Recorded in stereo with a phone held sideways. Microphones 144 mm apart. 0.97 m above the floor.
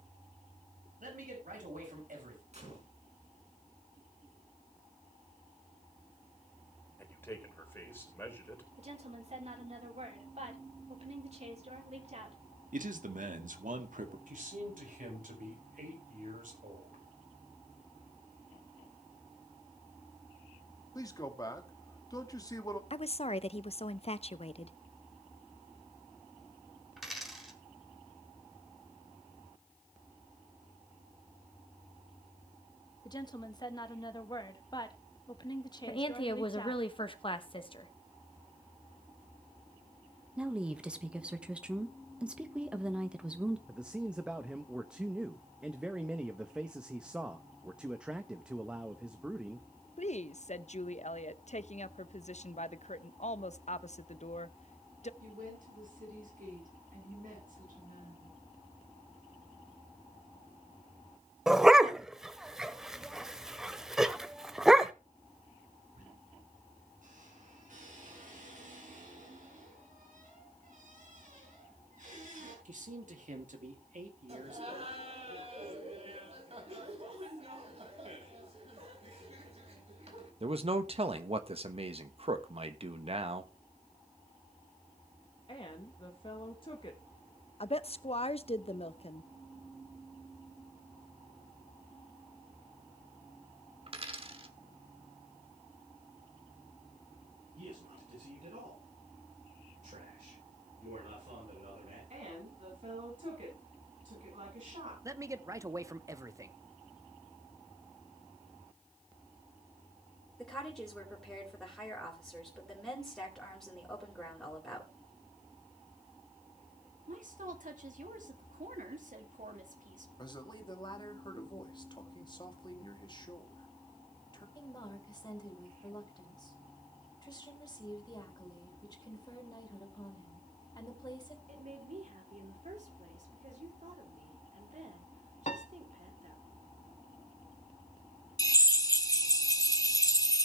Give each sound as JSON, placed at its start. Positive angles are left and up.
{"t": 1.0, "sound": "a man speaking", "side_deg": -85, "distance_m": 6.5}
{"t": 2.5, "sound": "a gunshot", "side_deg": -55, "distance_m": 5.0}
{"t": 7.0, "sound": "a man speaking", "side_deg": 15, "distance_m": 3.5}
{"t": 8.8, "sound": "a woman speaking", "side_deg": -55, "distance_m": 3.5}
{"t": 12.7, "sound": "a man speaking", "side_deg": -75, "distance_m": 1.7}
{"t": 14.3, "sound": "a man speaking", "side_deg": -80, "distance_m": 5.5}
{"t": 20.9, "sound": "a man speaking", "side_deg": 25, "distance_m": 1.7}
{"t": 22.9, "sound": "a woman speaking", "side_deg": 50, "distance_m": 0.5}
{"t": 27.0, "sound": "a dropped coin", "side_deg": 0, "distance_m": 3.0}
{"t": 33.0, "sound": "a woman speaking", "side_deg": 30, "distance_m": 1.2}
{"t": 35.9, "sound": "a woman speaking", "side_deg": 40, "distance_m": 1.0}
{"t": 40.4, "sound": "a woman speaking", "side_deg": -5, "distance_m": 1.2}
{"t": 43.7, "sound": "a man speaking", "side_deg": -5, "distance_m": 0.6}
{"t": 50.0, "sound": "a woman speaking", "side_deg": 60, "distance_m": 0.5}
{"t": 55.2, "sound": "a woman speaking", "side_deg": -80, "distance_m": 9.5}
{"t": 61.5, "sound": "a dog barking", "side_deg": -5, "distance_m": 0.8}
{"t": 66.0, "sound": "a squeak", "side_deg": -75, "distance_m": 6.0}
{"t": 72.7, "sound": "a man speaking", "side_deg": -70, "distance_m": 2.5}
{"t": 74.3, "sound": "laughter", "side_deg": -50, "distance_m": 5.0}
{"t": 80.4, "sound": "a man speaking", "side_deg": -45, "distance_m": 1.2}
{"t": 85.5, "sound": "a woman speaking", "side_deg": 40, "distance_m": 1.3}
{"t": 87.6, "sound": "a woman speaking", "side_deg": 50, "distance_m": 0.6}
{"t": 93.9, "sound": "a dropped coin", "side_deg": -45, "distance_m": 1.1}
{"t": 97.6, "sound": "a man speaking", "side_deg": -70, "distance_m": 9.5}
{"t": 102.1, "sound": "a woman speaking", "side_deg": -65, "distance_m": 8.0}
{"t": 105.0, "sound": "a man speaking", "side_deg": -25, "distance_m": 0.8}
{"t": 110.4, "sound": "a woman speaking", "side_deg": 5, "distance_m": 3.0}
{"t": 117.1, "sound": "a woman speaking", "side_deg": -70, "distance_m": 2.5}
{"t": 120.2, "sound": "a man speaking", "side_deg": 35, "distance_m": 2.0}
{"t": 124.5, "sound": "a woman speaking", "side_deg": 30, "distance_m": 4.0}
{"t": 131.5, "sound": "a woman speaking", "side_deg": -65, "distance_m": 3.5}
{"t": 135.5, "sound": "a piano", "side_deg": 60, "distance_m": 1.3}
{"t": 138.4, "sound": "a drill", "side_deg": 25, "distance_m": 1.1}